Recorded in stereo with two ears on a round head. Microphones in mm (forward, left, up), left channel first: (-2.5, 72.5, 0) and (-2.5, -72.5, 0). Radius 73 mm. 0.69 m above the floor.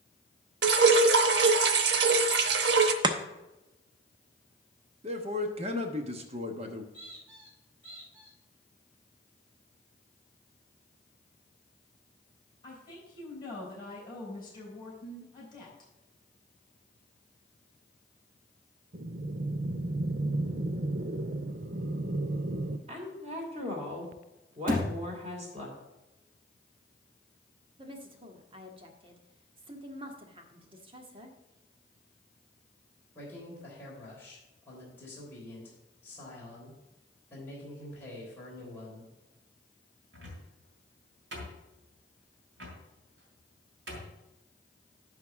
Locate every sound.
0.6 s dripping: 70° right (ahead or behind), 0.8 m
3.0 s chopping: 25° right (ahead or behind), 0.7 m
5.0 s a man speaking: 40° right (ahead or behind), 1.0 m
6.9 s a squeak: 30° right (ahead or behind), 3 m
12.6 s a woman speaking: 25° left (ahead or behind), 5 m
18.9 s breathing: 60° right (ahead or behind), 0.5 m
22.9 s a woman speaking: 40° right (ahead or behind), 3 m
24.7 s a thud: 55° right (ahead or behind), 4 m
27.8 s a woman speaking: 30° right (ahead or behind), 1.4 m
33.1 s a man speaking: 10° left (ahead or behind), 3.5 m
40.1 s a cupboard door: 80° right, 2.5 m